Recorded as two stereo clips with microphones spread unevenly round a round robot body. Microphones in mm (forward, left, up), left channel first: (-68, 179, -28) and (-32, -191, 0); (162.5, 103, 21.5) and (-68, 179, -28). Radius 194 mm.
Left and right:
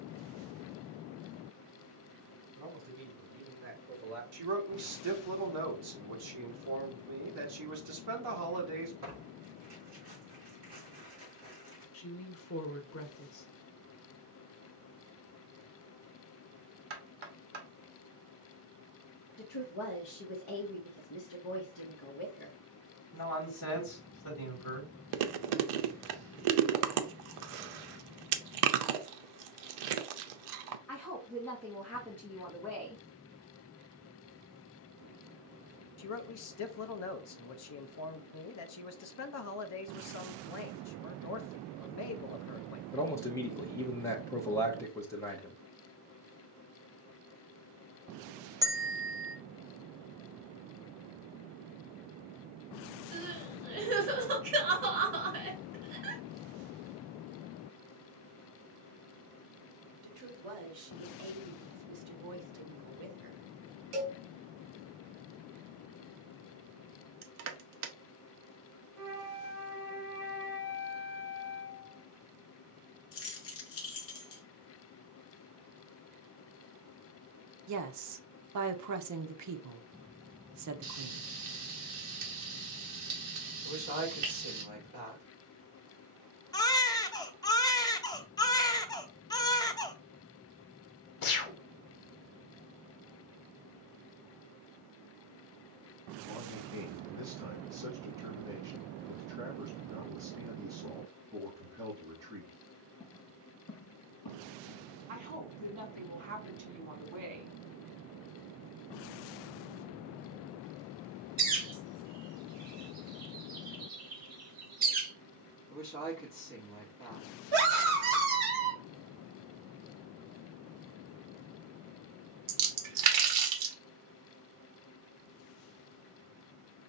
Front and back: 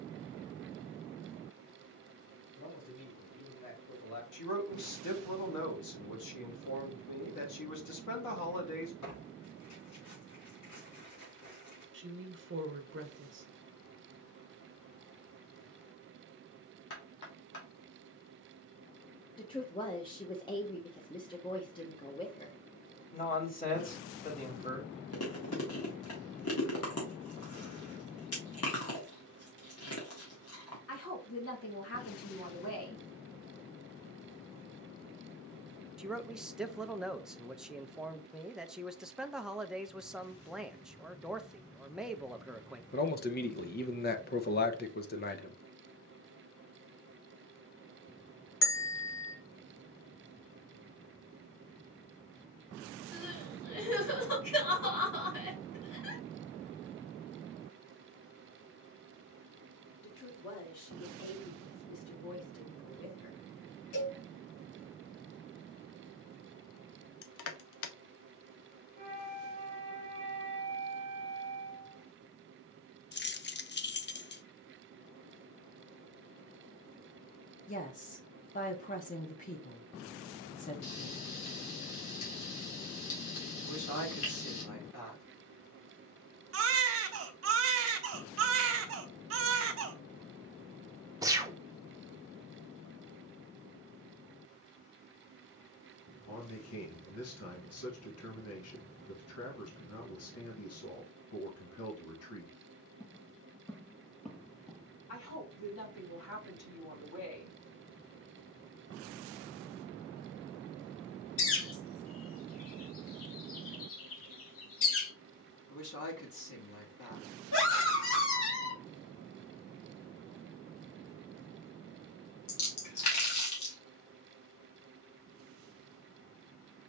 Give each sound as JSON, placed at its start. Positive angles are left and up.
{"t": 2.6, "sound": "a man speaking", "azimuth_deg": -55, "distance_m": 3.5}
{"t": 4.3, "sound": "a man speaking", "azimuth_deg": -35, "distance_m": 1.7}
{"t": 9.0, "sound": "tearing paper", "azimuth_deg": -25, "distance_m": 3.5}
{"t": 11.9, "sound": "a woman speaking", "azimuth_deg": 145, "distance_m": 1.0}
{"t": 16.9, "sound": "knocking", "azimuth_deg": -50, "distance_m": 1.3}
{"t": 19.4, "sound": "a woman speaking", "azimuth_deg": 60, "distance_m": 1.1}
{"t": 23.1, "sound": "a man speaking", "azimuth_deg": 40, "distance_m": 2.0}
{"t": 25.1, "sound": "chewing", "azimuth_deg": -75, "distance_m": 0.7}
{"t": 30.9, "sound": "a woman speaking", "azimuth_deg": 10, "distance_m": 1.4}
{"t": 36.0, "sound": "a man speaking", "azimuth_deg": 90, "distance_m": 0.6}
{"t": 42.9, "sound": "a man speaking", "azimuth_deg": 25, "distance_m": 0.8}
{"t": 48.6, "sound": "a bell", "azimuth_deg": 0, "distance_m": 1.1}
{"t": 53.1, "sound": "crying", "azimuth_deg": -60, "distance_m": 3.0}
{"t": 60.0, "sound": "a woman speaking", "azimuth_deg": -45, "distance_m": 1.9}
{"t": 63.9, "sound": "a cowbell", "azimuth_deg": -65, "distance_m": 2.0}
{"t": 67.2, "sound": "crushing", "azimuth_deg": -30, "distance_m": 0.5}
{"t": 69.0, "sound": "a flute", "azimuth_deg": -55, "distance_m": 1.9}
{"t": 73.1, "sound": "keys jangling", "azimuth_deg": 40, "distance_m": 0.7}
{"t": 77.7, "sound": "a woman speaking", "azimuth_deg": -80, "distance_m": 0.6}
{"t": 80.8, "sound": "frying", "azimuth_deg": -40, "distance_m": 1.6}
{"t": 83.6, "sound": "a woman speaking", "azimuth_deg": -35, "distance_m": 3.5}
{"t": 86.5, "sound": "a baby crying", "azimuth_deg": 175, "distance_m": 0.5}
{"t": 91.2, "sound": "a gunshot", "azimuth_deg": 90, "distance_m": 1.1}
{"t": 96.3, "sound": "a man speaking", "azimuth_deg": 0, "distance_m": 1.2}
{"t": 103.0, "sound": "footsteps", "azimuth_deg": 5, "distance_m": 1.0}
{"t": 105.1, "sound": "a woman speaking", "azimuth_deg": -55, "distance_m": 2.5}
{"t": 111.4, "sound": "a bird", "azimuth_deg": -20, "distance_m": 1.3}
{"t": 115.7, "sound": "a woman speaking", "azimuth_deg": 15, "distance_m": 2.0}
{"t": 117.5, "sound": "a scream", "azimuth_deg": -40, "distance_m": 3.5}
{"t": 122.5, "sound": "a splash", "azimuth_deg": -60, "distance_m": 1.1}